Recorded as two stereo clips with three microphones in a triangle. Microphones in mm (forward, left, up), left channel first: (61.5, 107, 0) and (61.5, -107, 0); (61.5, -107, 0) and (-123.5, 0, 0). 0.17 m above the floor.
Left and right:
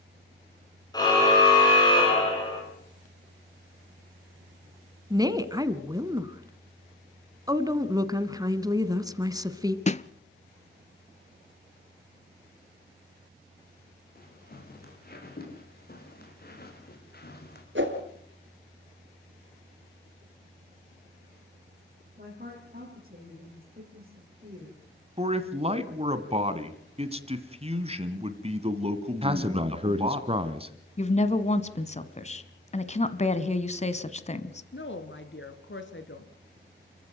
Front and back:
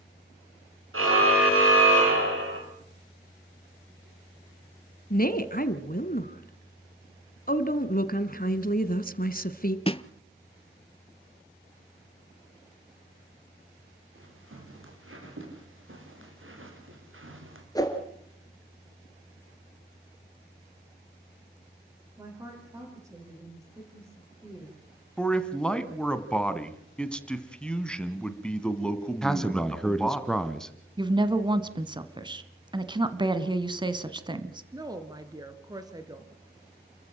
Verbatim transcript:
Nay, I will not. Oh, don't look unkindly thus, my Sophie. My heart palpitated in the thickness of fear. For if light were a body, its diffusion would be the local Hasn't I heard his cries? You've never once been selfish, and I cannot bear to hear you say such things. No, my dear, of course I don't.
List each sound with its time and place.
0.9 s a car horn: 160° left, 9 m
5.1 s a woman speaking: 25° right, 1.4 m
9.9 s a snare drum: 30° left, 0.6 m
14.2 s footsteps: 135° left, 7 m; by 17.6 s 130° left, 4.5 m
17.8 s a whoosh: 100° right, 3 m
22.2 s a woman speaking: 135° right, 7 m
25.2 s a man speaking: 110° right, 1.6 m
29.2 s a man speaking: 115° right, 1.1 m
31.0 s a woman speaking: 105° left, 1.4 m
34.7 s a woman speaking: 80° left, 2.5 m